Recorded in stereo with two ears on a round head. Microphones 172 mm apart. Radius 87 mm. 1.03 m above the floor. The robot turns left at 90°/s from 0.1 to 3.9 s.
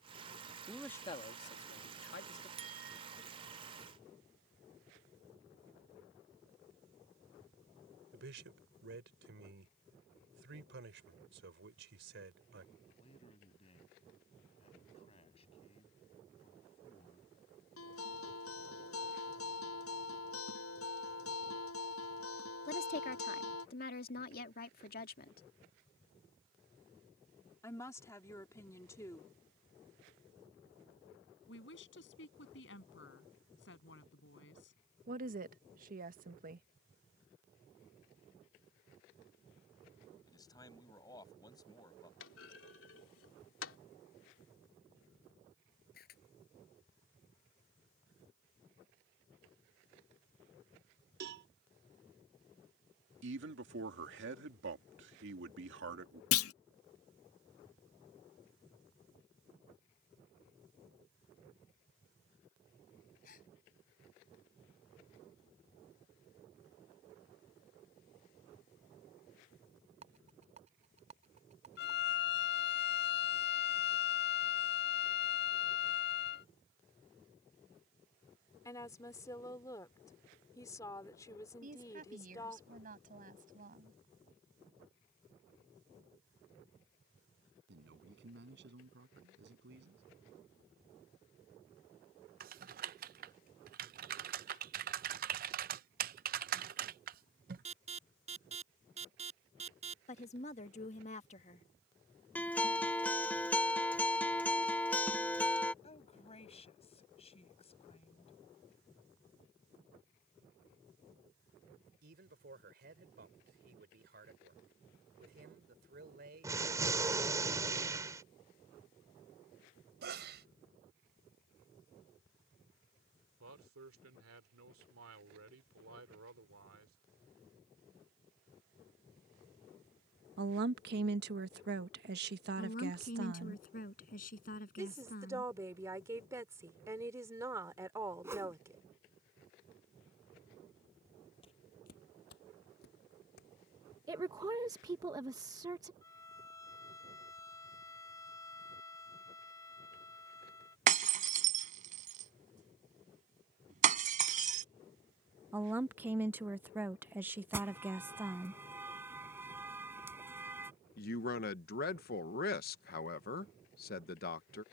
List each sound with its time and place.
0.7 s a man speaking: 170° right; by 2.5 s 30° left
2.6 s a clink: 30° right; by 3.7 s 135° right
8.1 s a man speaking: 70° right (ahead or behind)
12.9 s a man speaking: 30° left (ahead or behind)
17.8 s a guitar: 80° left
22.7 s a woman speaking: 55° left (ahead or behind)
27.6 s a woman speaking: 15° left (ahead or behind)
31.5 s a woman speaking: 60° left (ahead or behind)
35.1 s a woman speaking: 45° right (ahead or behind)
40.3 s a man speaking: 20° left (ahead or behind)
42.2 s a clunk: 75° left (ahead or behind)
45.9 s a camera shutter: 50° left (ahead or behind)
51.2 s a cowbell: 55° right (ahead or behind)
53.2 s a man speaking: 70° right (ahead or behind)
56.3 s a clunk: 80° left
63.2 s a gasp: 45° left (ahead or behind)
70.0 s a rattle: 35° right (ahead or behind)
71.8 s a violin: 55° left (ahead or behind)
78.7 s a woman speaking: 15° left (ahead or behind)
81.6 s a woman speaking: 45° right (ahead or behind)
87.7 s a man speaking: 65° right (ahead or behind)
92.4 s typing on a keyboard: 50° right (ahead or behind)
97.7 s an alarm: 35° right (ahead or behind)
100.1 s a woman speaking: 35° left (ahead or behind)
102.3 s a guitar: 5° left (ahead or behind)
105.8 s a woman speaking: 35° left (ahead or behind)
112.0 s a man speaking: 50° right (ahead or behind)
116.4 s an explosion: 15° right (ahead or behind)
120.0 s a sneeze: 60° right (ahead or behind)
123.4 s a man speaking: 85° right
130.4 s a woman speaking: 60° right (ahead or behind)
132.6 s a woman speaking: 45° left (ahead or behind)
134.8 s a woman speaking: 15° right (ahead or behind)
138.2 s a whoosh: 15° right (ahead or behind)
141.4 s footsteps: 30° left (ahead or behind); by 143.5 s 55° left (ahead or behind)
144.1 s a woman speaking: 20° right (ahead or behind)
146.0 s a violin: 20° left (ahead or behind)
150.9 s breaking glass: 45° right (ahead or behind)
155.5 s a woman speaking: 10° right (ahead or behind)
157.5 s an alarm: 10° right (ahead or behind)
161.0 s a man speaking: 50° left (ahead or behind)